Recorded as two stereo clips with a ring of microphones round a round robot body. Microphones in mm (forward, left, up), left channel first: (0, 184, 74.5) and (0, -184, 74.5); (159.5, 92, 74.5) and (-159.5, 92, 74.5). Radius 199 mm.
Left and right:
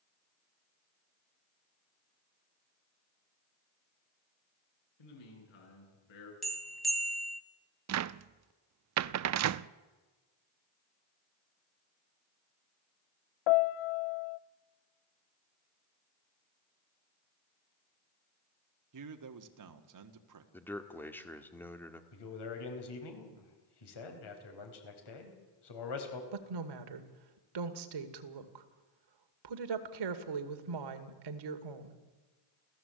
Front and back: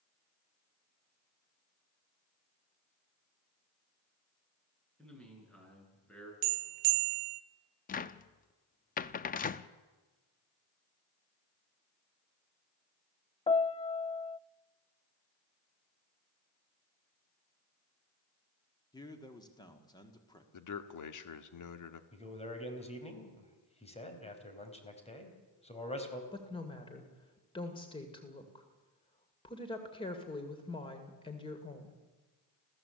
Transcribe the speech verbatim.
The Dirt Glacier is noted. We go there again this evening, he said after lunch next day. So our rest felt. But no matter. Don't stay to look. Put it up carefully with mine and your own.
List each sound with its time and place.
5.0 s a man speaking: 85° left, 8.5 m
6.4 s a bell: straight behind, 0.8 m
7.9 s a cupboard door: 55° right, 0.5 m
13.5 s a piano: 75° left, 0.5 m
18.9 s a man speaking: 75° right, 1.7 m
20.5 s a man speaking: 5° left, 1.6 m
22.1 s a man speaking: 70° left, 4 m
26.3 s a woman speaking: 75° right, 2 m